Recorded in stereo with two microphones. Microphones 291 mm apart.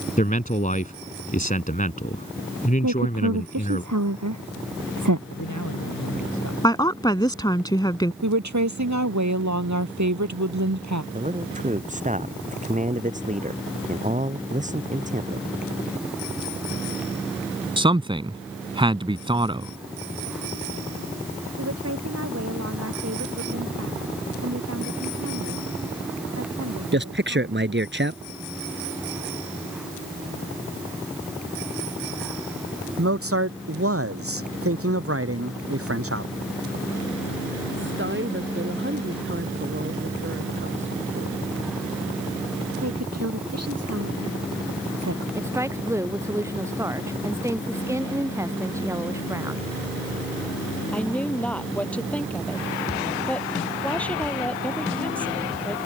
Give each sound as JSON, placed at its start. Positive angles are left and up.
{"t": 0.2, "sound": "a man speaking", "side_deg": 25}
{"t": 2.8, "sound": "a woman speaking", "side_deg": -80}
{"t": 5.3, "sound": "a man speaking", "side_deg": 75}
{"t": 6.6, "sound": "a woman speaking", "side_deg": 15}
{"t": 8.2, "sound": "a woman speaking", "side_deg": -70}
{"t": 11.1, "sound": "a man speaking", "side_deg": -25}
{"t": 17.8, "sound": "a man speaking", "side_deg": -20}
{"t": 21.6, "sound": "a woman speaking", "side_deg": -55}
{"t": 26.9, "sound": "a man speaking", "side_deg": -40}
{"t": 33.0, "sound": "a man speaking", "side_deg": -50}
{"t": 37.8, "sound": "a woman speaking", "side_deg": -40}
{"t": 42.8, "sound": "a woman speaking", "side_deg": -55}
{"t": 45.4, "sound": "a woman speaking", "side_deg": -10}
{"t": 50.9, "sound": "a woman speaking", "side_deg": 5}